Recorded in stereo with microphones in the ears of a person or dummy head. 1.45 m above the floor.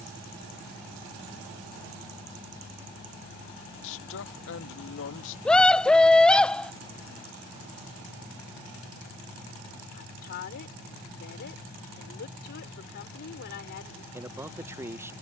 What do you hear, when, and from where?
3.8 s a man speaking: 70° left (ahead or behind)
5.5 s a scream: 10° left (ahead or behind)
9.9 s a woman speaking: 65° left (ahead or behind)
14.1 s a man speaking: 10° right (ahead or behind)